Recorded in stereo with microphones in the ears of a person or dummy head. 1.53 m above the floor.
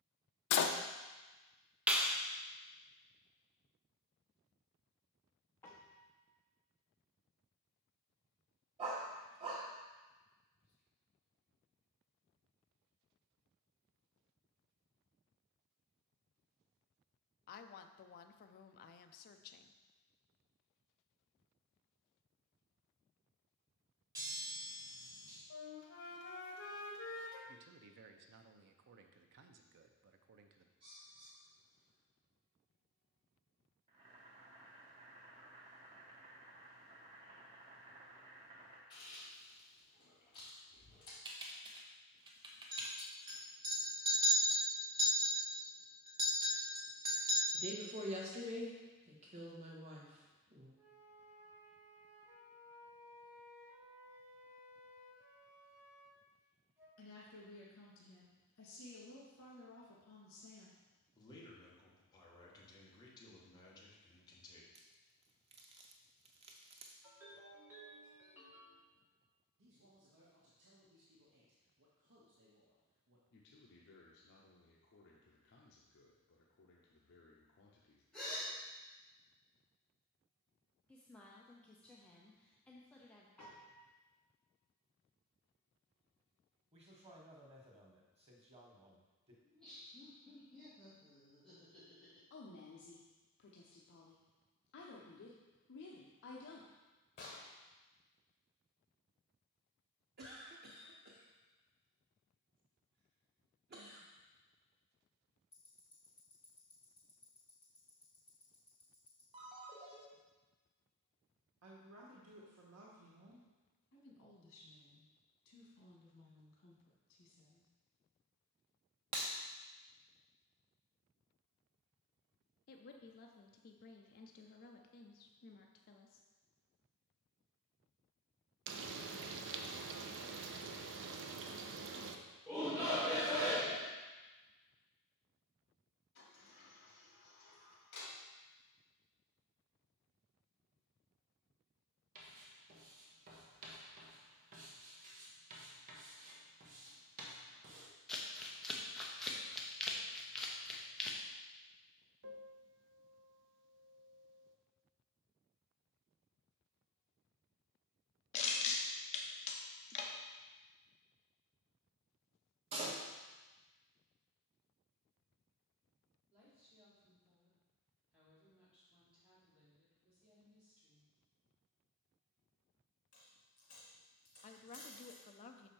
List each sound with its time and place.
0.5 s a door slam: 60° left (ahead or behind), 0.5 m
1.9 s a clap: 10° right (ahead or behind), 0.5 m
5.6 s a piano: 15° left (ahead or behind), 1.1 m
8.8 s a dog barking: 25° right (ahead or behind), 1.4 m
10.5 s whispering: 55° left (ahead or behind), 2 m
17.5 s a woman speaking: 50° left (ahead or behind), 0.5 m
24.1 s a chime: 20° right (ahead or behind), 2 m
25.5 s a flute: 70° left (ahead or behind), 1.3 m
27.5 s a man speaking: 55° right (ahead or behind), 0.6 m
30.8 s a bird: 30° right (ahead or behind), 3.5 m
33.9 s boiling: 20° right (ahead or behind), 0.8 m
38.9 s chewing: 25° left (ahead or behind), 3.5 m
41.2 s typing on a keyboard: 25° right (ahead or behind), 0.9 m
42.7 s a clink: 20° right (ahead or behind), 0.5 m
47.5 s a woman speaking: 35° right (ahead or behind), 1.8 m
50.8 s a flute: 15° right (ahead or behind), 2 m
57.0 s a woman speaking: 80° left, 1.5 m
61.1 s a man speaking: 20° left (ahead or behind), 1.6 m
64.8 s a crack: 30° right (ahead or behind), 0.6 m
67.0 s a ringtone: 15° right (ahead or behind), 2.5 m
69.6 s a man speaking: 65° right (ahead or behind), 1.2 m
73.3 s a man speaking: 65° left (ahead or behind), 0.8 m
78.1 s a gasp: 5° left (ahead or behind), 2 m
80.9 s a woman speaking: 5° left (ahead or behind), 0.8 m
83.4 s a piano: 10° left (ahead or behind), 3 m
86.7 s a man speaking: 30° right (ahead or behind), 1.2 m
89.4 s laughter: 5° left (ahead or behind), 2 m
92.3 s a woman speaking: 65° left (ahead or behind), 0.8 m
97.2 s an explosion: 30° left (ahead or behind), 1.5 m
100.2 s a cough: 50° right (ahead or behind), 0.9 m
105.5 s ticking: centre (ahead or behind), 0.6 m
109.3 s a ringtone: 30° right (ahead or behind), 1.2 m
111.6 s a woman speaking: 75° right (ahead or behind), 1.2 m
113.9 s a woman speaking: 70° left (ahead or behind), 2 m
119.1 s breaking glass: 30° right (ahead or behind), 0.7 m
122.7 s a woman speaking: 50° left (ahead or behind), 0.6 m
128.7 s frying: 60° right (ahead or behind), 0.7 m
132.5 s a shout: centre (ahead or behind), 0.6 m
136.2 s a sliding door: 60° left (ahead or behind), 2.5 m
142.2 s writing: 45° right (ahead or behind), 1.2 m
148.1 s crumpling: 5° left (ahead or behind), 0.9 m
152.2 s a piano: 60° right (ahead or behind), 0.7 m
158.3 s crushing: 40° left (ahead or behind), 1.0 m
162.7 s a door slam: 35° right (ahead or behind), 1.4 m
166.3 s a woman speaking: 5° right (ahead or behind), 3.5 m
173.1 s a dropped coin: 35° left (ahead or behind), 1.6 m
174.4 s a woman speaking: 35° left (ahead or behind), 0.6 m